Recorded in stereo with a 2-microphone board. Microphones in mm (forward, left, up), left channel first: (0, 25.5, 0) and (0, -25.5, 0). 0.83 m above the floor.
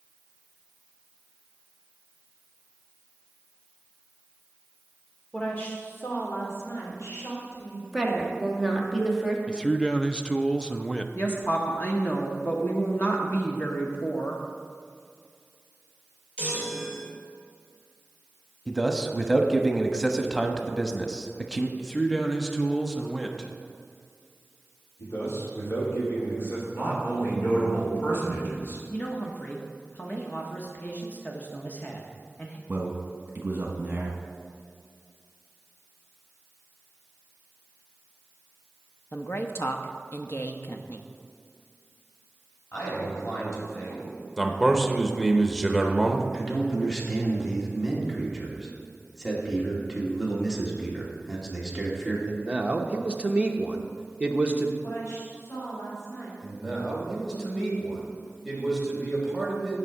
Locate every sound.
5.3 s a woman speaking: 25° left (ahead or behind), 2.0 m; by 7.8 s 80° left, 3 m
7.9 s a woman speaking: 5° right (ahead or behind), 1.8 m
9.5 s a man speaking: 15° left (ahead or behind), 0.5 m
11.2 s a woman speaking: 40° left (ahead or behind), 0.9 m
16.4 s a chime: 20° left (ahead or behind), 3 m
18.7 s a man speaking: 10° left (ahead or behind), 1.0 m
21.8 s a man speaking: 10° left (ahead or behind), 1.1 m
25.0 s a man speaking: 70° left (ahead or behind), 2.5 m
26.7 s a man speaking: 50° left (ahead or behind), 2.5 m
28.9 s a man speaking: 30° left (ahead or behind), 1.1 m
32.7 s a man speaking: 45° right (ahead or behind), 1.1 m
39.1 s a woman speaking: 50° left (ahead or behind), 0.7 m
42.7 s a man speaking: 75° left (ahead or behind), 4 m
44.4 s a man speaking: 5° left (ahead or behind), 0.9 m
46.3 s a man speaking: 10° left (ahead or behind), 2.5 m
52.3 s a man speaking: 20° right (ahead or behind), 0.9 m
54.8 s a woman speaking: 75° left (ahead or behind), 3 m
56.4 s a man speaking: 5° left (ahead or behind), 4 m